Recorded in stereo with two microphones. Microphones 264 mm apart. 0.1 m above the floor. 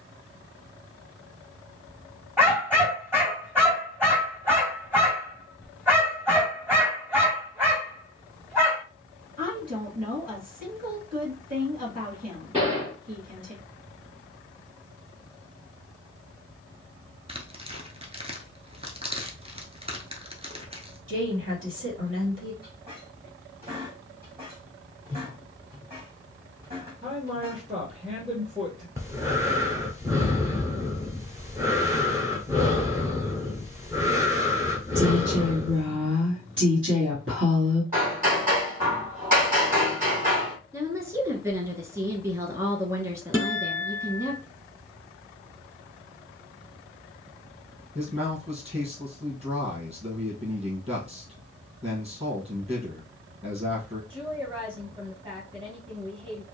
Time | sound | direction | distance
2.4 | a dog barking | 10° right (ahead or behind) | 1.7 m
9.4 | a woman speaking | 30° right (ahead or behind) | 3 m
12.5 | a gunshot | 25° right (ahead or behind) | 3 m
17.3 | tearing paper | 20° right (ahead or behind) | 0.9 m
21.1 | a woman speaking | 50° right (ahead or behind) | 2.5 m
22.6 | a squeak | 35° right (ahead or behind) | 3 m
27.0 | a man speaking | 20° right (ahead or behind) | 3 m
29.0 | breathing | 10° right (ahead or behind) | 1.0 m
35.0 | a woman speaking | 50° right (ahead or behind) | 2.5 m
37.9 | hammering | 30° right (ahead or behind) | 3 m
40.7 | a woman speaking | 10° right (ahead or behind) | 1.1 m
43.3 | a guitar | 10° right (ahead or behind) | 1.7 m
48.0 | a man speaking | 25° right (ahead or behind) | 2.5 m
54.1 | a woman speaking | 20° right (ahead or behind) | 2 m